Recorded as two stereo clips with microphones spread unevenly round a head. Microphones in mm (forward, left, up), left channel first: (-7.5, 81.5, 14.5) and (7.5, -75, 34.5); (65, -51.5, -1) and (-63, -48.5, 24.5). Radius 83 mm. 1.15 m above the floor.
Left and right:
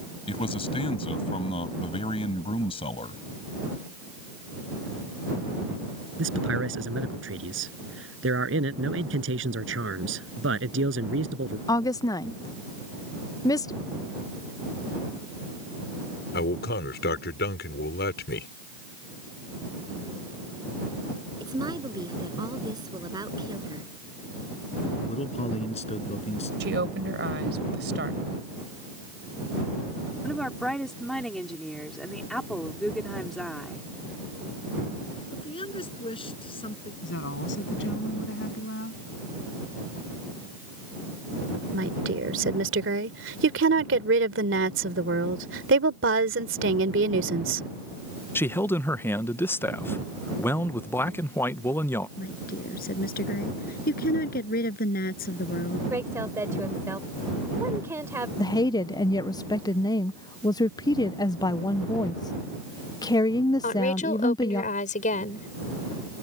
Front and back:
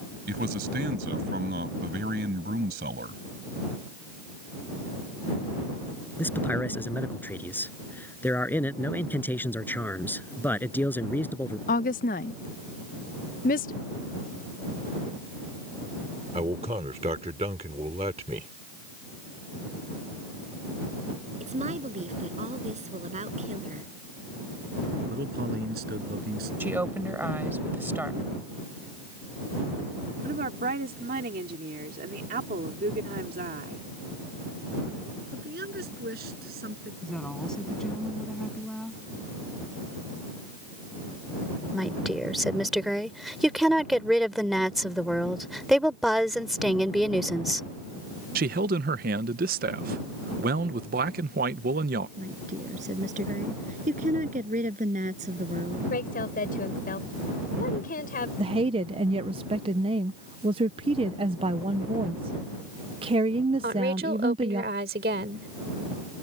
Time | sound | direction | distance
0.3 | a man speaking | 155° left | ?
6.2 | a man speaking | 75° right | ?
11.7 | a woman speaking | 25° left | ?
16.3 | a man speaking | 120° left | ?
21.4 | a woman speaking | 150° right | ?
25.1 | a man speaking | 150° left | ?
26.6 | a woman speaking | 110° right | ?
30.2 | a woman speaking | 175° right | ?
35.3 | a woman speaking | 155° left | ?
37.0 | a woman speaking | 85° left | ?
41.7 | a woman speaking | 95° right | ?
48.4 | a man speaking | 170° left | ?
52.2 | a woman speaking | 130° left | ?
55.9 | a woman speaking | 10° right | ?
58.4 | a woman speaking | 135° left | ?
63.6 | a woman speaking | 140° left | ?